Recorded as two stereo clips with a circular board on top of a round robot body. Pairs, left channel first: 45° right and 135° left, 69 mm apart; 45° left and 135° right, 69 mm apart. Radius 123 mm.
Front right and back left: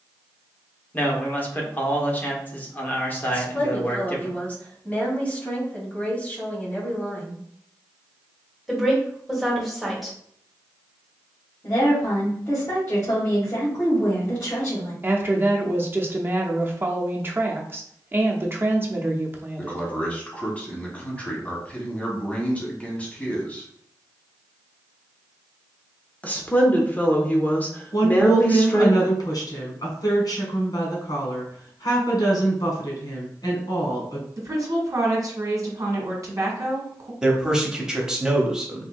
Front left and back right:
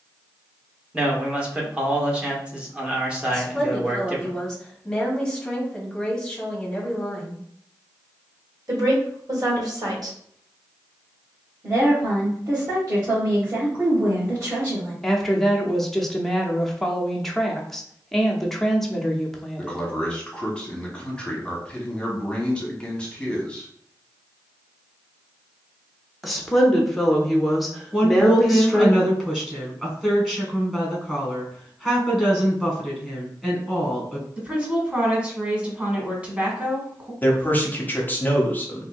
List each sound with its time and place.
0.9 s a man speaking: 80° right, 1.3 m
3.3 s a woman speaking: 20° right, 1.3 m
8.7 s a woman speaking: 135° right, 1.8 m
11.6 s a woman speaking: 90° right, 1.9 m
15.0 s a woman speaking: 130° left, 0.9 m
19.6 s a man speaking: 5° right, 1.3 m
26.2 s a woman speaking: 40° right, 0.9 m
27.9 s a woman speaking: 50° right, 1.8 m
34.4 s a woman speaking: 160° left, 1.5 m
37.2 s a man speaking: 65° left, 1.1 m